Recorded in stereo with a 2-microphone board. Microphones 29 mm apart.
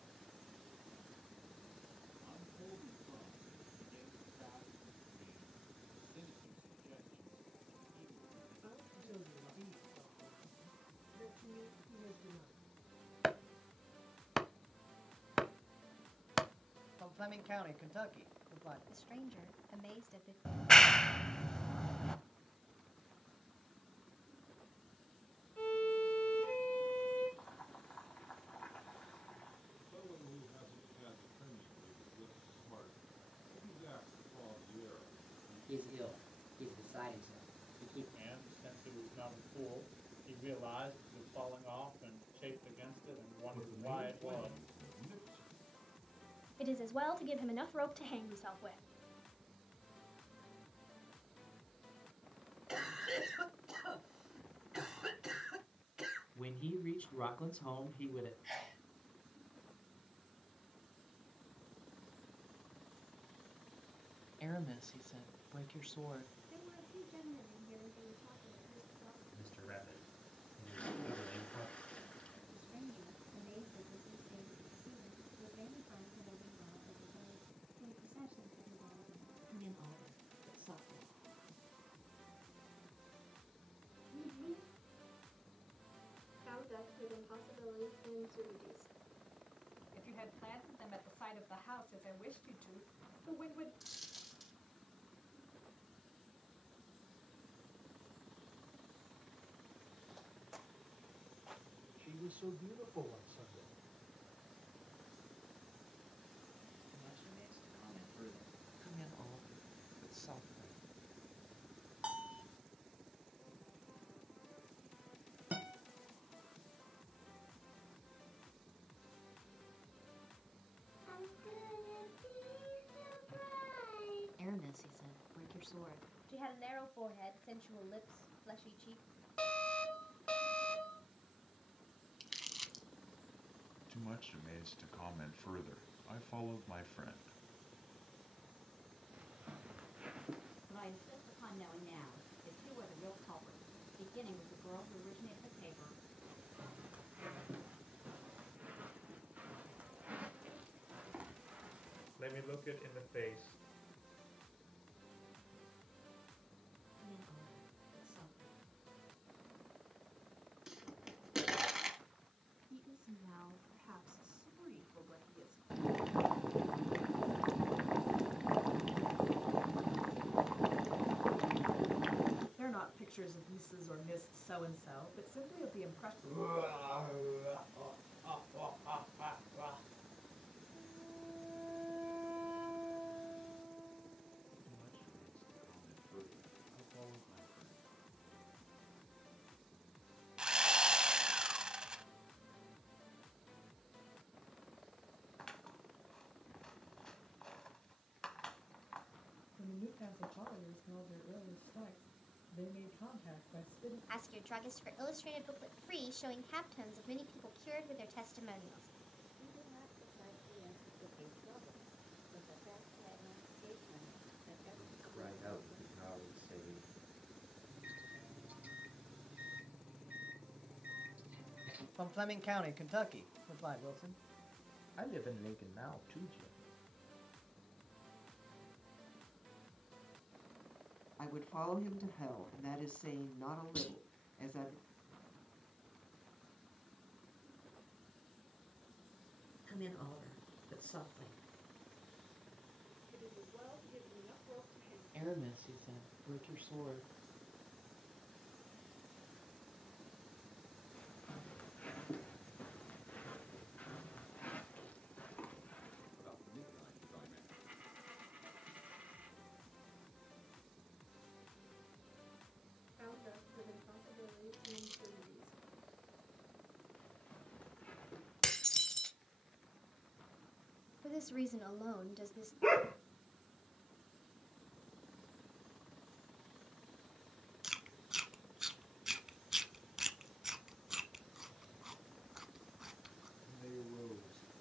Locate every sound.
2.2 s a man speaking: 60° right (ahead or behind), 5.5 m
8.6 s a woman speaking: 75° right (ahead or behind), 5 m
13.2 s chopping: centre (ahead or behind), 0.5 m
17.0 s a man speaking: 25° right (ahead or behind), 1.4 m
18.9 s a woman speaking: 10° left (ahead or behind), 1.1 m
20.4 s a clap: 20° left (ahead or behind), 0.7 m
25.6 s a violin: 60° left (ahead or behind), 3.5 m
27.4 s boiling: 50° left (ahead or behind), 3.5 m
29.8 s a man speaking: 55° left (ahead or behind), 1.7 m
35.7 s a man speaking: 50° right (ahead or behind), 3.5 m
38.1 s a man speaking: 60° right (ahead or behind), 5.5 m
43.5 s a man speaking: 70° right (ahead or behind), 6 m
46.6 s a woman speaking: 15° left (ahead or behind), 1.0 m
52.7 s a cough: 25° right (ahead or behind), 3 m
56.4 s a man speaking: 50° left (ahead or behind), 1.9 m
58.4 s a sneeze: 5° right (ahead or behind), 1.8 m
64.4 s a woman speaking: 15° left (ahead or behind), 1.0 m
66.5 s a woman speaking: 35° right (ahead or behind), 3 m
69.3 s a man speaking: 50° left (ahead or behind), 4.5 m
70.7 s a splash: 50° left (ahead or behind), 3.5 m
72.5 s a woman speaking: 60° right (ahead or behind), 2 m
79.5 s a woman speaking: 65° right (ahead or behind), 5.5 m
84.1 s a child speaking: 15° right (ahead or behind), 1.9 m
86.5 s a woman speaking: 10° right (ahead or behind), 2.5 m
89.9 s a woman speaking: 55° left (ahead or behind), 2.5 m
93.8 s a dropped coin: 5° right (ahead or behind), 1.9 m
100.1 s footsteps: centre (ahead or behind), 0.5 m; by 101.7 s 15° right (ahead or behind), 1.8 m
102.0 s a man speaking: 65° right (ahead or behind), 5.5 m
106.9 s a man speaking: 60° right (ahead or behind), 5.5 m
108.8 s a woman speaking: 10° left (ahead or behind), 1.3 m
112.0 s a bell: 45° right (ahead or behind), 1.1 m
115.5 s a guitar: 80° right, 4 m
121.1 s singing: 55° left (ahead or behind), 0.9 m
124.4 s a woman speaking: centre (ahead or behind), 1.8 m
126.3 s a woman speaking: 35° left (ahead or behind), 1.2 m
129.4 s an alarm: 45° left (ahead or behind), 1.4 m
132.2 s crumpling: centre (ahead or behind), 1.4 m
133.9 s a man speaking: 30° left (ahead or behind), 1.4 m
139.1 s footsteps: 70° right (ahead or behind), 1.3 m; by 140.6 s 20° right (ahead or behind), 1.4 m
140.7 s a woman speaking: 40° left (ahead or behind), 2 m
146.2 s footsteps: 85° right, 5.5 m; by 152.1 s 55° right (ahead or behind), 3.5 m
152.2 s a man speaking: 75° left (ahead or behind), 3.5 m
156.9 s a woman speaking: 40° right (ahead or behind), 3 m
160.7 s a pop: 20° right (ahead or behind), 2.5 m
162.7 s a woman speaking: 35° right (ahead or behind), 2.5 m
165.7 s boiling: 20° right (ahead or behind), 0.5 m
172.6 s a woman speaking: 25° left (ahead or behind), 2.5 m
176.2 s laughter: 80° right, 5 m
180.7 s a flute: 75° right (ahead or behind), 6 m
184.6 s a man speaking: 55° left (ahead or behind), 3 m
190.4 s sawing: 30° right (ahead or behind), 0.9 m
195.4 s scissors: 20° left (ahead or behind), 1.3 m
199.6 s a woman speaking: 75° left (ahead or behind), 4 m
204.1 s a woman speaking: 10° left (ahead or behind), 1.1 m
209.4 s a woman speaking: 65° right (ahead or behind), 5.5 m
214.8 s a man speaking: 65° right (ahead or behind), 3.5 m
217.7 s a microwave: 75° right (ahead or behind), 3.5 m
222.0 s a man speaking: 15° right (ahead or behind), 1.0 m
225.0 s a man speaking: 35° left (ahead or behind), 1.1 m
231.2 s a woman speaking: 50° left (ahead or behind), 1.6 m
233.8 s a clunk: 55° left (ahead or behind), 2.5 m
239.7 s a woman speaking: 55° left (ahead or behind), 3.5 m
243.1 s a woman speaking: 55° right (ahead or behind), 4 m
245.1 s a woman speaking: 75° right (ahead or behind), 4.5 m
250.9 s footsteps: 50° left (ahead or behind), 3 m; by 256.1 s 60° left (ahead or behind), 3 m
256.2 s a man speaking: 60° left (ahead or behind), 3 m
257.5 s a dropped coin: 75° right (ahead or behind), 3.5 m
263.0 s a woman speaking: 45° right (ahead or behind), 4 m
264.5 s crumpling: 10° right (ahead or behind), 1.7 m
267.0 s footsteps: 75° left (ahead or behind), 4 m; by 268.3 s 50° left (ahead or behind), 4 m
268.4 s dishes clattering: 20° left (ahead or behind), 0.8 m
271.0 s a woman speaking: 10° left (ahead or behind), 0.9 m
272.6 s a dog barking: 25° left (ahead or behind), 2 m
277.6 s chewing: 15° right (ahead or behind), 0.9 m
283.4 s a man speaking: 25° left (ahead or behind), 1.7 m